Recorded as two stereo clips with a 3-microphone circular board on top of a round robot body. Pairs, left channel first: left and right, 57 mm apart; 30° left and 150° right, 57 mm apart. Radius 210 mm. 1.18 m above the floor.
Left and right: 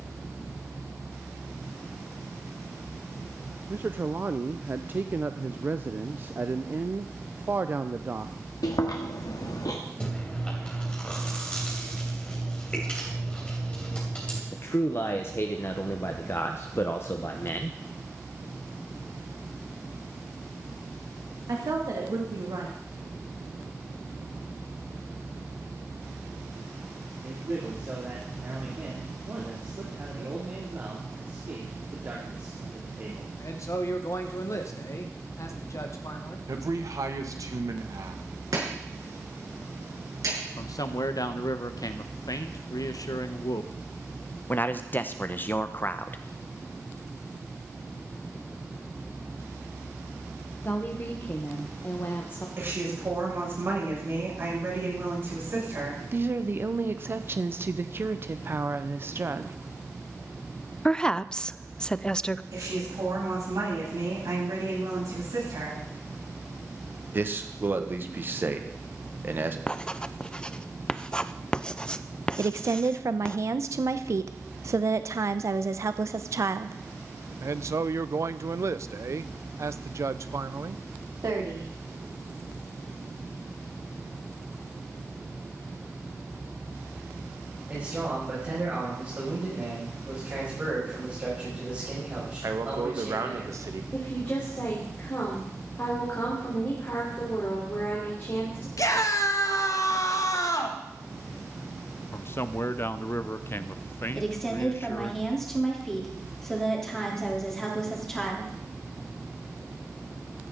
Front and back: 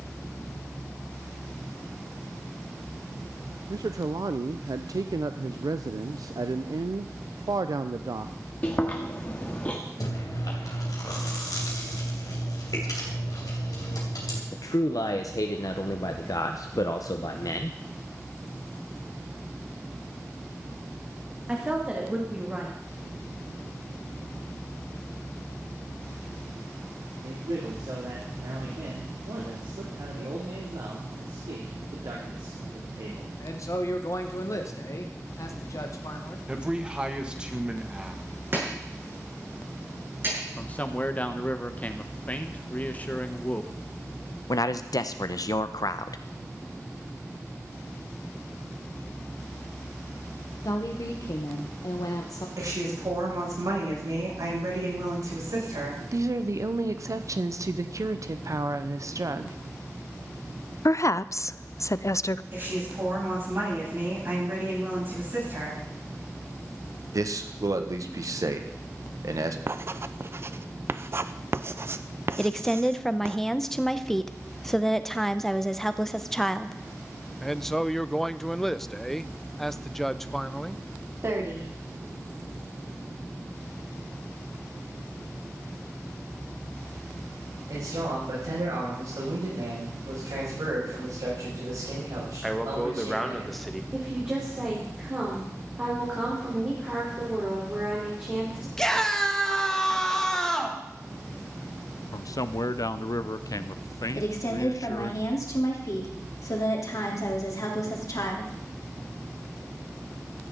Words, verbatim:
Mister Trelawney had taken up his residence at an inn far down the dock. A true lie is hated not only by the gods, but also by men. I felt that it wouldn't be right. It wiggled so that, now and again, one of them slipped out of the old man's mouth and escaped the darkness under the table. And so you're going to enlist, eh? Asked the judge finally. Every highest human act. From somewhere down the river came a faint, reassuring whoop. We're not as desperate as your crowd. Dolly Reed came in and went out supper. If she is poor and wants money of me, I am ready and willing to assist her. These are the only exceptions to the curative power of this drug. Perhaps, said Esther. If she is poor and wants money of me, I am ready and willing to assist her. This will at least be safe. And as it extended from my hands to my feet, so that at times I was as helpless as a child. And so you're going to enlist, eh? Asked the judge finally. Thirty. A strong but tender arm, the wounded man was transferred from the stretcher to the skin couch. I will go the round of the city. If you just say, come, I will come from any part of the world where I may chance to... From somewhere down the river came a faint... It extended from my hands to my feet, so that at times I was as helpless as a child.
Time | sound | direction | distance
3.7 | a man speaking | 145° right | 0.5 m
8.6 | chewing | 95° left | 1.5 m
10.0 | chewing | 15° left | 3 m
14.5 | a man speaking | 45° left | 1.0 m
21.5 | a woman speaking | 80° right | 2.5 m
27.2 | a man speaking | 145° right | 2.5 m
33.4 | a man speaking | 60° left | 1.3 m
36.5 | a man speaking | 75° right | 2 m
38.5 | chopping | 100° right | 7.5 m
40.6 | a man speaking | 95° left | 1.0 m
44.5 | a man speaking | 35° left | 0.8 m
50.6 | a woman speaking | 40° left | 1.4 m
52.6 | a woman speaking | 140° right | 6.5 m
56.1 | a woman speaking | 135° right | 1.1 m
60.9 | a woman speaking | 15° left | 0.6 m
62.5 | a woman speaking | 100° right | 7.5 m
67.1 | a man speaking | 140° right | 1.7 m
69.7 | writing | 165° left | 0.6 m
72.4 | a woman speaking | 55° right | 0.8 m
77.4 | a man speaking | 55° right | 0.5 m
81.2 | a woman speaking | 110° right | 3 m
87.7 | a man speaking | 150° right | 6 m
92.4 | a man speaking | 60° right | 1.7 m
93.9 | a woman speaking | 145° left | 4 m
98.8 | a scream | 110° left | 2 m
102.1 | a man speaking | 40° left | 0.6 m
104.2 | a woman speaking | 5° left | 3.5 m